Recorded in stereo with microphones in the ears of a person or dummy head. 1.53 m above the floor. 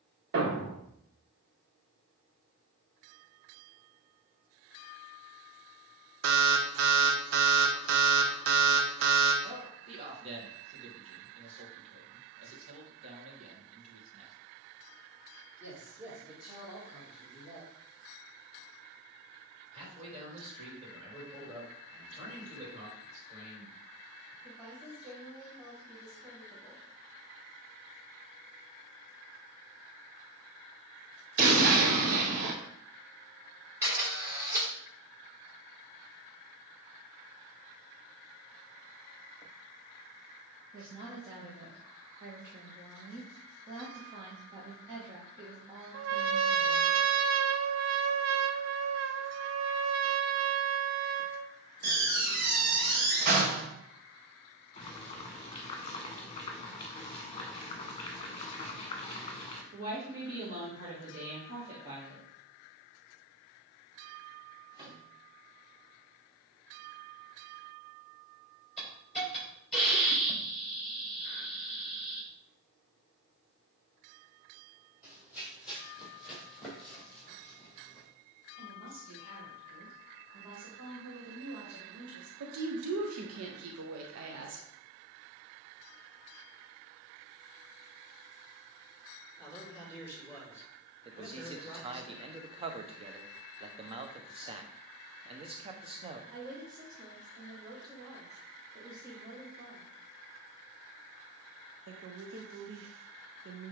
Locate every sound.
0.3 s a thud: 60° right (ahead or behind), 1.9 m
6.2 s an alarm: 75° right (ahead or behind), 1.0 m
9.4 s a man speaking: 40° right (ahead or behind), 2 m
15.6 s a man speaking: 10° right (ahead or behind), 2 m
19.7 s a man speaking: 35° right (ahead or behind), 3.5 m
24.4 s a woman speaking: centre (ahead or behind), 2.5 m
31.4 s an explosion: 45° right (ahead or behind), 1.5 m
33.8 s a camera shutter: 15° right (ahead or behind), 4 m
40.7 s a woman speaking: 30° right (ahead or behind), 1.6 m
45.9 s a trumpet: 70° right (ahead or behind), 0.6 m
51.8 s a door slam: 45° right (ahead or behind), 1.0 m
54.8 s boiling: 30° left (ahead or behind), 1.1 m
59.7 s a woman speaking: 35° right (ahead or behind), 2 m
64.8 s a microwave: 20° right (ahead or behind), 2 m
68.8 s a hiss: centre (ahead or behind), 3.5 m
75.0 s running footsteps: 15° right (ahead or behind), 2.5 m; by 78.1 s 15° left (ahead or behind), 3.5 m
78.6 s a woman speaking: 70° right (ahead or behind), 2.5 m
82.4 s a woman speaking: 80° right, 0.9 m
89.4 s a man speaking: 15° right (ahead or behind), 4 m
91.0 s a man speaking: 25° right (ahead or behind), 0.8 m
96.3 s a woman speaking: 20° right (ahead or behind), 1.4 m
101.9 s a woman speaking: 65° right (ahead or behind), 0.8 m